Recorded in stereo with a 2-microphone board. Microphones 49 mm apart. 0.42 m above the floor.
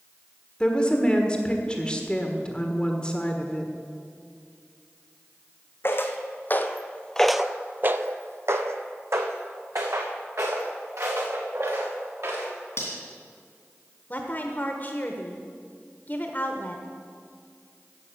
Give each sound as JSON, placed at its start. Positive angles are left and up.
{"t": 0.6, "sound": "a woman speaking", "side_deg": 20, "distance_m": 1.3}
{"t": 5.8, "sound": "footsteps", "side_deg": 50, "distance_m": 1.2}
{"t": 12.8, "sound": "cutlery clinking", "side_deg": 65, "distance_m": 2.5}
{"t": 14.1, "sound": "a woman speaking", "side_deg": 40, "distance_m": 1.0}